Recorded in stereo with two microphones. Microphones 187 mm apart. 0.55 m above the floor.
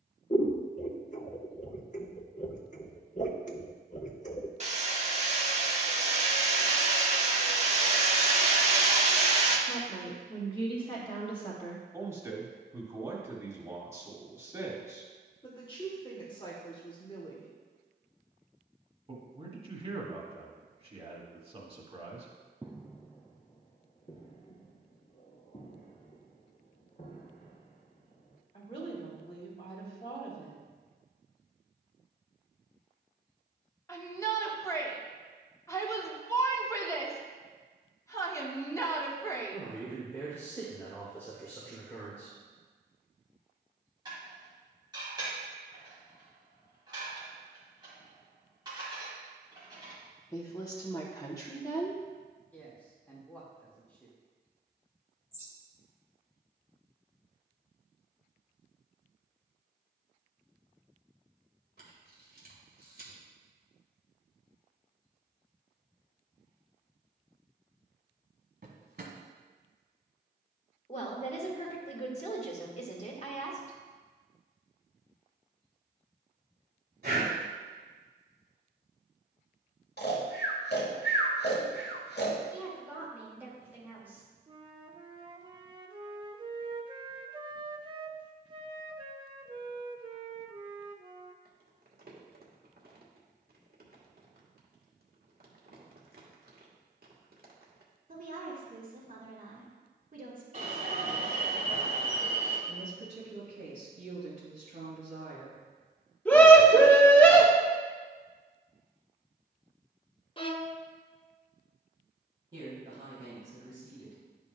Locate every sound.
0.3 s scissors: 40° left (ahead or behind), 0.9 m
4.6 s hammering: 40° right (ahead or behind), 1.1 m
9.7 s a woman speaking: 25° left (ahead or behind), 1.4 m
11.9 s a man speaking: 15° right (ahead or behind), 1.6 m
15.4 s a woman speaking: 25° left (ahead or behind), 1.2 m
19.1 s a man speaking: 30° right (ahead or behind), 1.6 m
22.6 s footsteps: 5° right (ahead or behind), 0.6 m; by 28.4 s 35° left (ahead or behind), 4.5 m
28.5 s a woman speaking: 30° left (ahead or behind), 3 m
33.9 s a shout: 15° left (ahead or behind), 1.1 m
39.5 s a man speaking: 15° left (ahead or behind), 1.6 m
44.0 s dishes clattering: 25° right (ahead or behind), 3 m
50.3 s a woman speaking: 20° left (ahead or behind), 0.9 m
52.5 s a man speaking: 10° left (ahead or behind), 1.7 m
55.3 s a bird: 15° right (ahead or behind), 1.5 m
61.8 s a camera shutter: 55° right (ahead or behind), 2.0 m
68.6 s a drawer: 55° right (ahead or behind), 1.2 m
70.9 s a woman speaking: 35° left (ahead or behind), 1.5 m
77.0 s breathing: 60° right (ahead or behind), 2.5 m
80.0 s snoring: 65° left (ahead or behind), 1.3 m
82.5 s a woman speaking: 10° right (ahead or behind), 2.5 m
84.5 s a flute: 25° right (ahead or behind), 0.6 m
91.5 s crumpling: 55° right (ahead or behind), 1.3 m
98.1 s a woman speaking: 45° right (ahead or behind), 1.5 m
100.5 s an alarm: 40° right (ahead or behind), 2.5 m
102.7 s a woman speaking: 40° right (ahead or behind), 3 m
106.2 s a scream: 10° left (ahead or behind), 1.1 m
110.4 s a violin: 30° left (ahead or behind), 0.5 m
112.5 s a man speaking: 25° right (ahead or behind), 3 m